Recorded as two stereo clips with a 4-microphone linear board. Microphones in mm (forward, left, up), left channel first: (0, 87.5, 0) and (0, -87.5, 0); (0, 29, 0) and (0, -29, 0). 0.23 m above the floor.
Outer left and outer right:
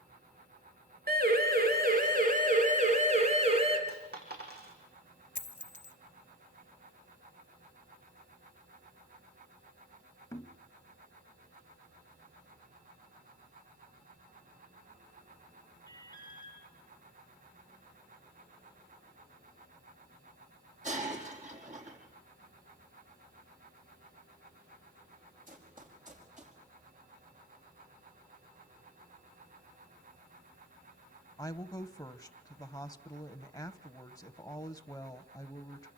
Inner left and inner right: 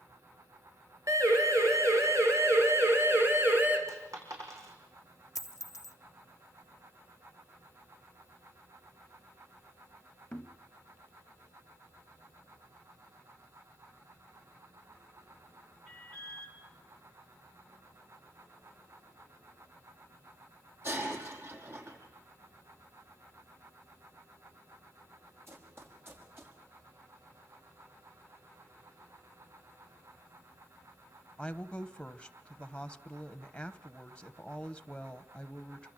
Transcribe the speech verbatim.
I will go first to the hospital, and afterwards, if all is well, I will return.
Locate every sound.
1.1 s a siren: 60° right (ahead or behind), 5 m; by 3.8 s 30° right (ahead or behind), 4 m
3.9 s a dropped coin: 65° right (ahead or behind), 5 m
5.3 s a dropped coin: 75° left (ahead or behind), 0.7 m
10.3 s knocking: 15° left (ahead or behind), 1.2 m
15.9 s an alarm: 20° left (ahead or behind), 5.5 m
20.8 s breaking glass: 45° right (ahead or behind), 4.5 m
25.5 s running footsteps: 50° right (ahead or behind), 5.5 m; by 26.6 s 40° right (ahead or behind), 4 m
31.4 s a woman speaking: 20° left (ahead or behind), 1.0 m